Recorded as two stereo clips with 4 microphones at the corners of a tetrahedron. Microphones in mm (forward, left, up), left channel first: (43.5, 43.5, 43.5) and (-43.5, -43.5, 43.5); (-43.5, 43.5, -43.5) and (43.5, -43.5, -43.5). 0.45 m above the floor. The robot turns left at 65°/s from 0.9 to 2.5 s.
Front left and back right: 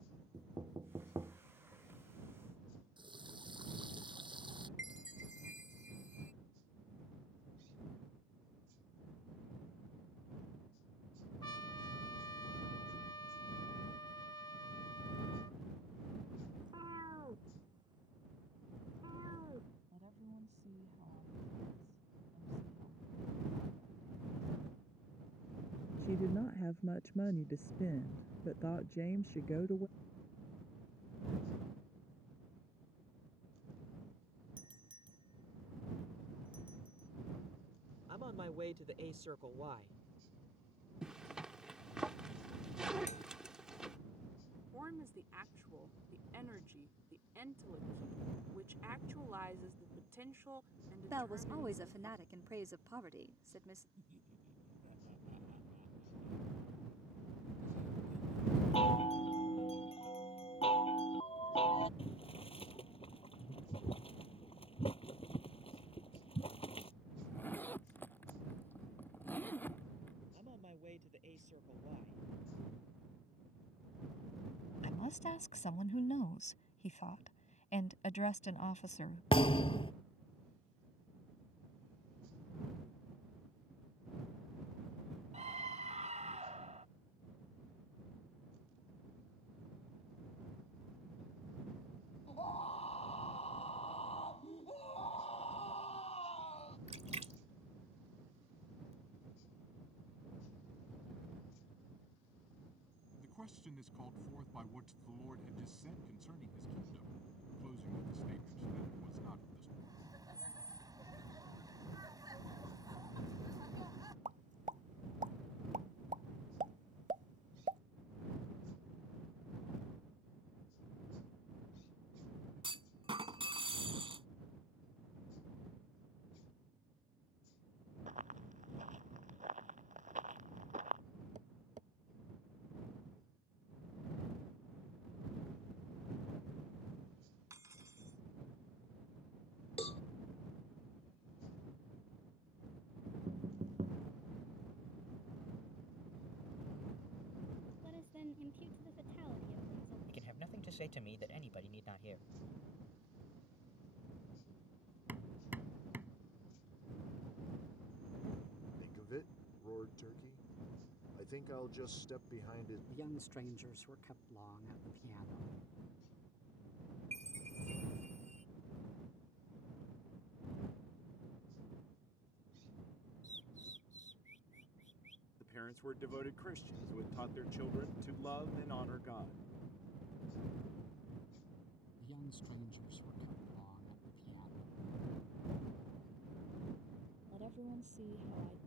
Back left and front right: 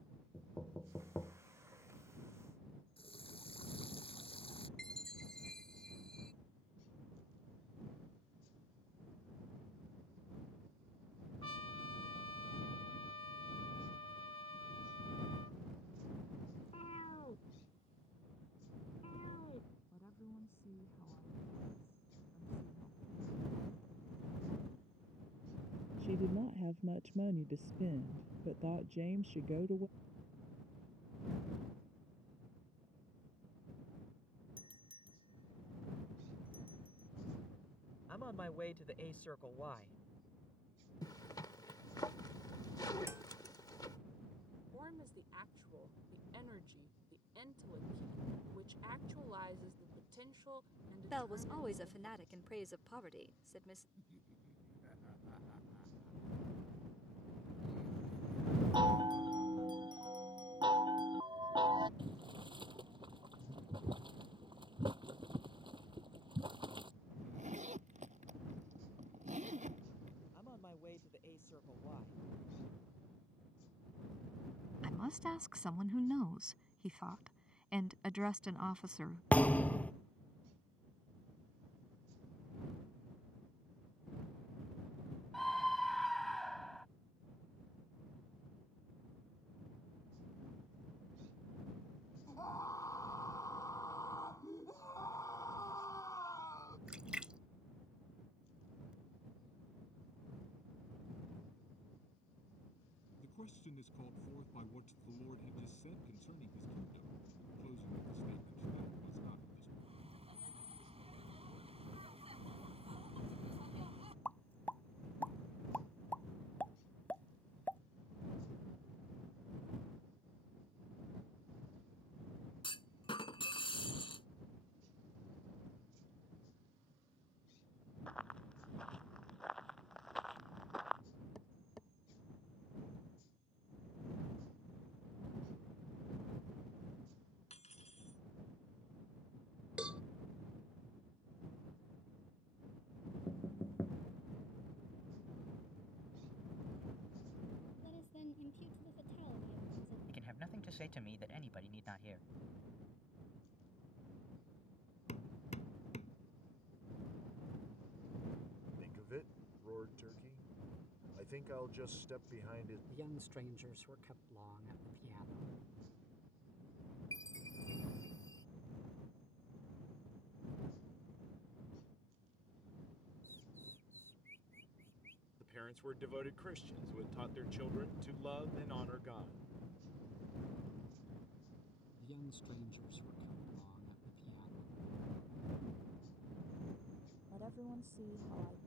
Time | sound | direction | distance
0.3 | knocking | 155° right | ?
3.0 | a running tap | 175° left | ?
4.8 | a chime | 50° left | ?
11.4 | a trumpet | 95° left | ?
16.6 | a cat meowing | 170° left | ?
19.9 | a woman speaking | 155° right | ?
26.0 | a woman speaking | 25° right | ?
34.6 | a doorbell | 85° right | ?
38.1 | a man speaking | 150° right | ?
41.0 | a zipper | 145° left | ?
43.1 | dishes clattering | 25° left | ?
44.7 | a woman speaking | 70° right | ?
51.1 | a woman speaking | 135° right | ?
54.0 | laughter | 135° right | ?
58.7 | a chime | 5° left | ?
62.0 | boiling | 5° left | ?
67.2 | a zipper | 30° right | ?
70.3 | a man speaking | 155° right | ?
74.8 | a woman speaking | 40° left | ?
79.3 | a thud | 60° left | ?
85.3 | a scream | 135° right | ?
92.3 | a scream | 75° left | ?
96.9 | a splash | 125° right | ?
103.2 | a man speaking | 140° left | ?
109.8 | laughter | 75° right | ?
114.2 | a pop | 150° right | ?
122.6 | a clunk | straight behind | ?
128.1 | running footsteps | 145° right | ?
131.3 | tapping | 140° right | ?
137.5 | cutlery clinking | 160° left | ?
139.8 | a cowbell | 35° left | ?
143.1 | knocking | 155° right | ?
147.8 | a woman speaking | 150° left | ?
150.1 | a man speaking | 55° left | ?
155.1 | hammering | 150° left | ?
158.8 | a man speaking | 15° left | ?
162.9 | a man speaking | 5° left | ?
167.1 | a chime | 160° right | ?
173.2 | a bird | 65° left | ?
175.4 | a man speaking | 35° left | ?
182.0 | a man speaking | 90° left | ?
187.3 | a woman speaking | 115° right | ?